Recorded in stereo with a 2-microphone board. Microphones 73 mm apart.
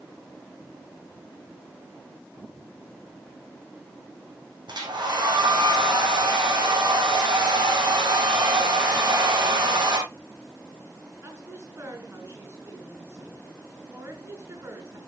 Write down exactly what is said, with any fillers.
As Miss Bird knows she's with me, or if Mister Bird has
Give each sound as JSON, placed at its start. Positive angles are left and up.
{"t": 4.7, "sound": "a hair dryer", "side_deg": -80, "distance_m": 4.5}
{"t": 11.2, "sound": "a woman speaking", "side_deg": -35, "distance_m": 6.0}